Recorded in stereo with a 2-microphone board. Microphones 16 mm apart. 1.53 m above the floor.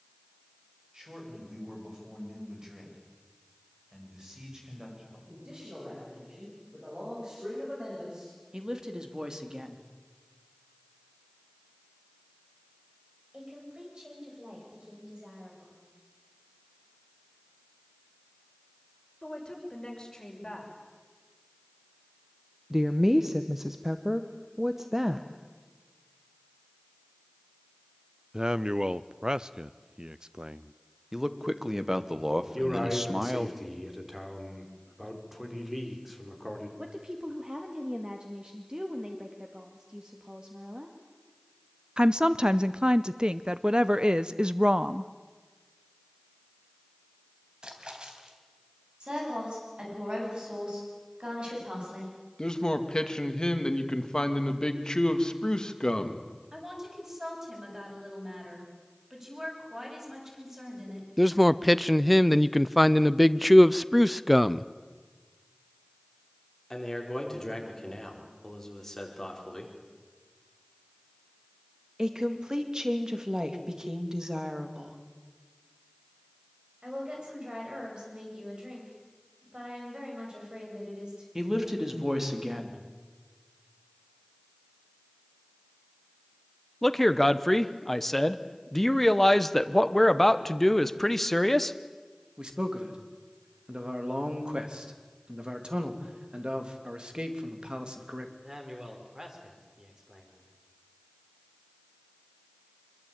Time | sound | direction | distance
0.9 | a man speaking | 35° right (ahead or behind) | 8.5 m
5.3 | a man speaking | 60° right (ahead or behind) | 9.5 m
8.5 | a man speaking | 45° right (ahead or behind) | 2.5 m
13.3 | a woman speaking | 70° right (ahead or behind) | 9 m
19.2 | a woman speaking | 45° left (ahead or behind) | 6 m
22.7 | a woman speaking | 20° right (ahead or behind) | 1.0 m
28.3 | a man speaking | 55° right (ahead or behind) | 0.5 m
31.1 | a man speaking | 25° right (ahead or behind) | 1.4 m
32.5 | a man speaking | 10° right (ahead or behind) | 4.5 m
36.8 | a woman speaking | 60° right (ahead or behind) | 2.0 m
42.0 | a woman speaking | 70° right (ahead or behind) | 0.6 m
47.6 | a splash | 70° right (ahead or behind) | 3 m
49.0 | a woman speaking | 90° right | 9.5 m
52.4 | a man speaking | 50° left (ahead or behind) | 2 m
56.5 | a woman speaking | 30° right (ahead or behind) | 9 m
61.2 | a man speaking | 5° right (ahead or behind) | 0.6 m
66.7 | a man speaking | 25° left (ahead or behind) | 5 m
72.0 | a woman speaking | 45° right (ahead or behind) | 3 m
76.8 | a woman speaking | 65° right (ahead or behind) | 9 m
81.3 | a man speaking | 25° right (ahead or behind) | 3 m
86.8 | a man speaking | 15° left (ahead or behind) | 1.0 m
92.4 | a man speaking | 75° right (ahead or behind) | 3 m
98.4 | a man speaking | 40° right (ahead or behind) | 5 m